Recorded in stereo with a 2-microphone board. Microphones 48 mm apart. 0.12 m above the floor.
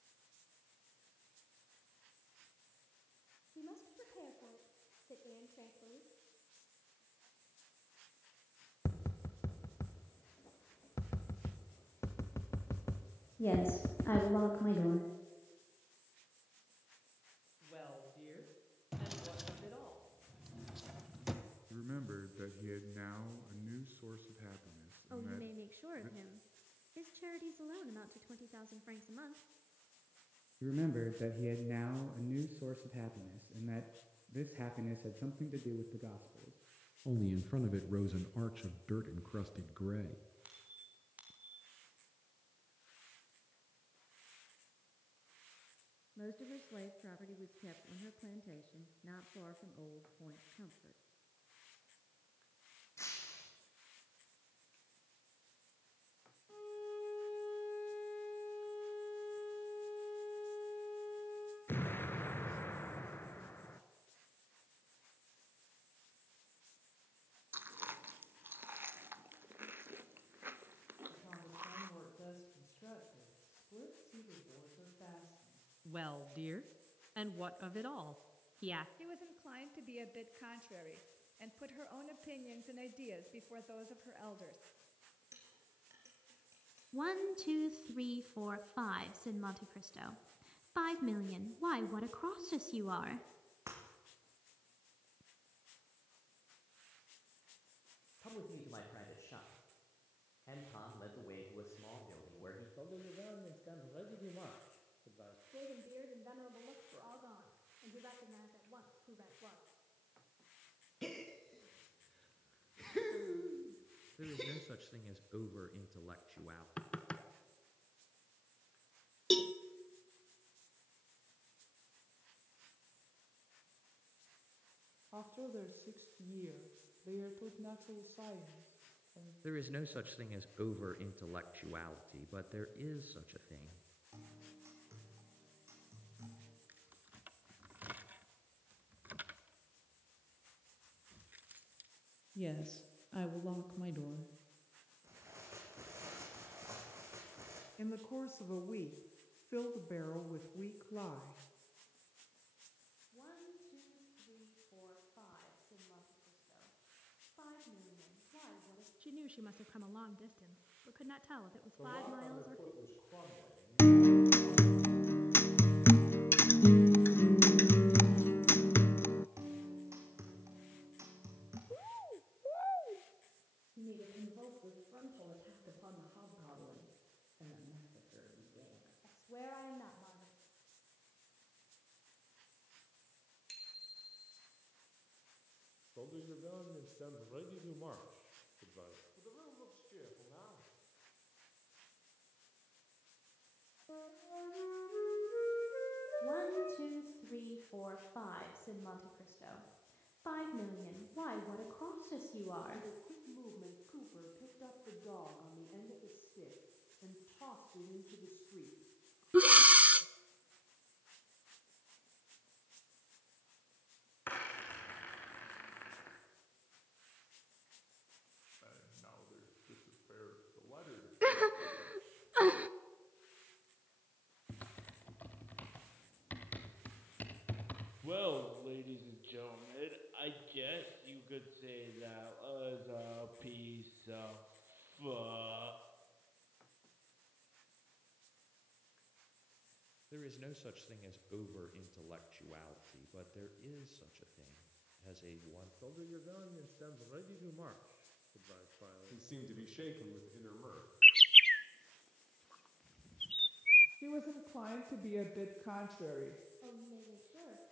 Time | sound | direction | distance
3.5 | a woman speaking | 75° left (ahead or behind) | 5.5 m
8.8 | tapping | 80° left | 2 m
13.4 | a woman speaking | 50° left (ahead or behind) | 9 m
17.6 | a woman speaking | centre (ahead or behind) | 9.5 m
18.9 | a drawer | 5° right (ahead or behind) | 2.5 m
21.7 | a man speaking | 45° right (ahead or behind) | 2.5 m
25.1 | a woman speaking | 50° right (ahead or behind) | 1.8 m
30.6 | a man speaking | 35° right (ahead or behind) | 2.0 m
37.0 | a man speaking | 5° right (ahead or behind) | 1.6 m
40.5 | a squeak | 30° right (ahead or behind) | 4.5 m
46.2 | a woman speaking | 25° left (ahead or behind) | 1.4 m
53.0 | breaking glass | 75° left (ahead or behind) | 4.5 m
56.5 | a violin | 25° left (ahead or behind) | 6.5 m
61.7 | an explosion | 50° left (ahead or behind) | 1.9 m
67.5 | chewing | 45° right (ahead or behind) | 0.9 m
71.1 | a woman speaking | 75° left (ahead or behind) | 7.5 m
75.8 | a woman speaking | 25° right (ahead or behind) | 1.2 m
79.0 | a woman speaking | 25° right (ahead or behind) | 2.5 m
85.3 | a clink | 80° right | 5.5 m
86.9 | a woman speaking | 20° right (ahead or behind) | 1.4 m
93.7 | breaking glass | 75° right (ahead or behind) | 6.5 m
98.2 | a man speaking | 80° left | 8.5 m
102.8 | a man speaking | 20° left (ahead or behind) | 3.5 m
105.5 | a woman speaking | 65° right (ahead or behind) | 6.5 m
111.0 | a gasp | centre (ahead or behind) | 5 m
114.2 | a man speaking | 5° right (ahead or behind) | 1.6 m
116.8 | knocking | 25° left (ahead or behind) | 1.5 m
119.3 | a cowbell | 5° left (ahead or behind) | 1.8 m
125.1 | a woman speaking | 50° right (ahead or behind) | 4 m
129.4 | a man speaking | 35° right (ahead or behind) | 1.8 m
134.1 | a guitar | 75° right (ahead or behind) | 10 m
136.7 | keys jangling | 35° right (ahead or behind) | 1.0 m
142.3 | a woman speaking | 15° left (ahead or behind) | 3 m
145.0 | tearing paper | 85° right | 7.5 m
147.8 | a woman speaking | 55° left (ahead or behind) | 2.5 m
153.1 | a woman speaking | 75° left (ahead or behind) | 8.5 m
159.0 | a woman speaking | 25° right (ahead or behind) | 1.4 m
161.8 | a man speaking | 60° left (ahead or behind) | 8.5 m
163.8 | a guitar | 55° left (ahead or behind) | 0.6 m
169.4 | a guitar | 70° right (ahead or behind) | 4.5 m
171.7 | a bird | 45° left (ahead or behind) | 0.7 m
173.8 | a woman speaking | 80° right | 7 m
179.0 | a woman speaking | 80° left | 6 m
183.5 | a bicycle bell | 5° left (ahead or behind) | 5 m
186.0 | a man speaking | 10° right (ahead or behind) | 4 m
189.2 | a man speaking | 25° left (ahead or behind) | 7 m
193.9 | a flute | 75° left (ahead or behind) | 3.5 m
196.2 | a woman speaking | 55° left (ahead or behind) | 7 m
202.7 | a woman speaking | 40° left (ahead or behind) | 8.5 m
209.3 | breathing | 30° right (ahead or behind) | 0.6 m
214.3 | a rattle | 40° left (ahead or behind) | 6.5 m
218.6 | a man speaking | 70° left (ahead or behind) | 7 m
221.2 | a gasp | 30° right (ahead or behind) | 1.0 m
224.5 | typing on a keyboard | 35° left (ahead or behind) | 2.5 m
228.0 | laughter | 45° right (ahead or behind) | 3.5 m
240.1 | a man speaking | 10° right (ahead or behind) | 3 m
245.8 | a man speaking | 50° right (ahead or behind) | 2.5 m
249.1 | a man speaking | 15° right (ahead or behind) | 6 m
251.0 | a bird | 15° left (ahead or behind) | 0.6 m
254.0 | a woman speaking | centre (ahead or behind) | 3.5 m
256.6 | a woman speaking | 45° right (ahead or behind) | 5.5 m